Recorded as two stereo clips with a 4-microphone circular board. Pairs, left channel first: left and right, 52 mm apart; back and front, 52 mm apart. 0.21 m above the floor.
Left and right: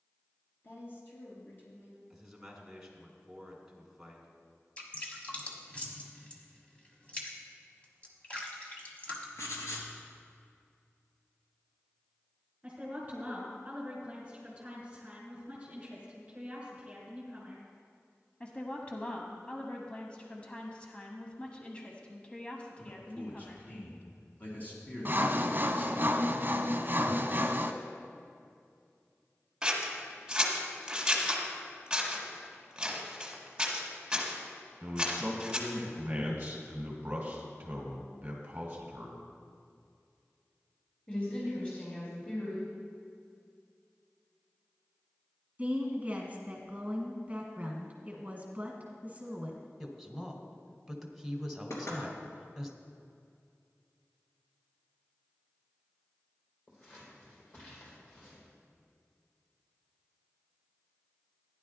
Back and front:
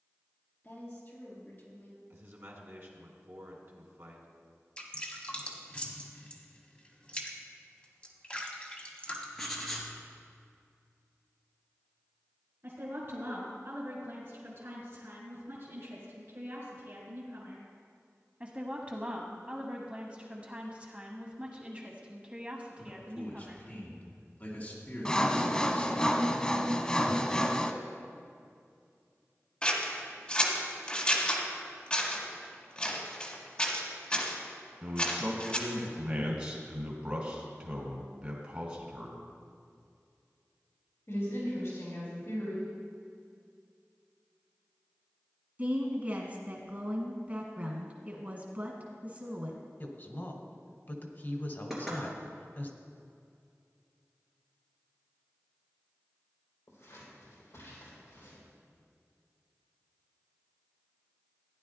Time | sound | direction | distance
0.6 | a woman speaking | 130° left | 3.5 m
2.1 | a man speaking | 5° right | 2.0 m
4.8 | dripping | 130° left | 1.4 m
9.3 | writing | 95° left | 2.0 m
12.6 | a woman speaking | 25° right | 2 m
18.4 | a woman speaking | 45° left | 1.1 m
22.8 | a man speaking | 130° left | 2 m
25.1 | sawing | 110° right | 0.9 m
29.6 | scissors | 140° right | 1.6 m
34.8 | a man speaking | 30° right | 1.7 m
41.1 | a woman speaking | 155° left | 3.5 m
45.6 | a woman speaking | 40° right | 1.8 m
49.8 | a woman speaking | straight behind | 1.3 m
51.7 | knocking | 90° left | 3 m
56.7 | scissors | 145° left | 4 m